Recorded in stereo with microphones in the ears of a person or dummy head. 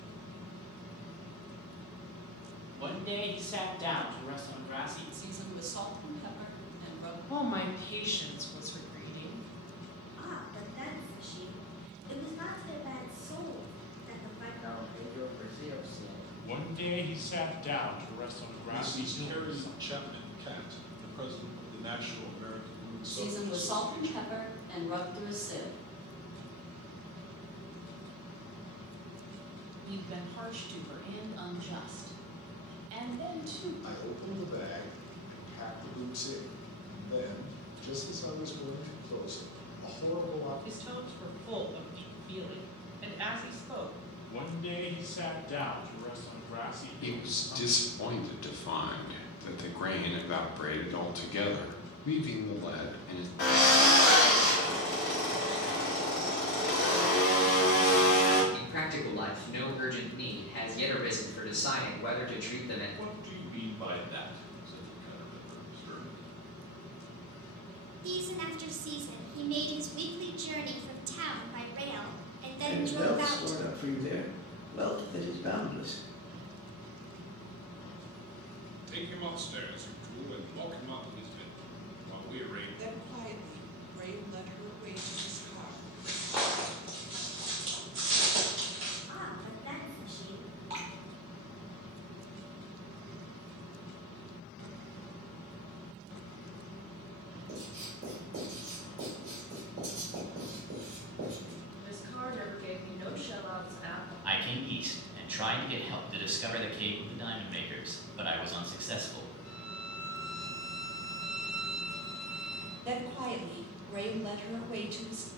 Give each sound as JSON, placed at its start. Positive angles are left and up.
{"t": 2.8, "sound": "a man speaking", "side_deg": -20, "distance_m": 0.8}
{"t": 5.1, "sound": "a woman speaking", "side_deg": -80, "distance_m": 0.8}
{"t": 7.3, "sound": "a woman speaking", "side_deg": 15, "distance_m": 0.7}
{"t": 10.2, "sound": "a woman speaking", "side_deg": -5, "distance_m": 1.6}
{"t": 14.6, "sound": "a man speaking", "side_deg": -10, "distance_m": 1.4}
{"t": 16.4, "sound": "a man speaking", "side_deg": 50, "distance_m": 0.7}
{"t": 18.7, "sound": "a man speaking", "side_deg": -20, "distance_m": 0.7}
{"t": 23.1, "sound": "a woman speaking", "side_deg": -5, "distance_m": 1.8}
{"t": 29.9, "sound": "a woman speaking", "side_deg": -80, "distance_m": 0.7}
{"t": 33.8, "sound": "a man speaking", "side_deg": 80, "distance_m": 1.0}
{"t": 40.6, "sound": "a woman speaking", "side_deg": -10, "distance_m": 0.9}
{"t": 44.3, "sound": "a man speaking", "side_deg": 60, "distance_m": 0.5}
{"t": 47.0, "sound": "a man speaking", "side_deg": 65, "distance_m": 0.5}
{"t": 53.4, "sound": "a drill", "side_deg": 45, "distance_m": 0.9}
{"t": 58.5, "sound": "a man speaking", "side_deg": 55, "distance_m": 0.9}
{"t": 63.0, "sound": "a man speaking", "side_deg": -20, "distance_m": 1.2}
{"t": 68.0, "sound": "a woman speaking", "side_deg": -70, "distance_m": 0.6}
{"t": 72.6, "sound": "a man speaking", "side_deg": 10, "distance_m": 1.9}
{"t": 78.9, "sound": "a man speaking", "side_deg": -50, "distance_m": 0.7}
{"t": 82.8, "sound": "a woman speaking", "side_deg": -45, "distance_m": 0.6}
{"t": 85.0, "sound": "footsteps", "side_deg": 35, "distance_m": 1.6}
{"t": 89.1, "sound": "a woman speaking", "side_deg": -30, "distance_m": 1.7}
{"t": 90.7, "sound": "dripping", "side_deg": -15, "distance_m": 1.2}
{"t": 97.5, "sound": "writing", "side_deg": -40, "distance_m": 1.2}
{"t": 101.8, "sound": "a woman speaking", "side_deg": 20, "distance_m": 1.6}
{"t": 104.2, "sound": "a man speaking", "side_deg": -5, "distance_m": 1.0}
{"t": 109.4, "sound": "a violin", "side_deg": -20, "distance_m": 1.1}
{"t": 112.8, "sound": "a woman speaking", "side_deg": -10, "distance_m": 0.8}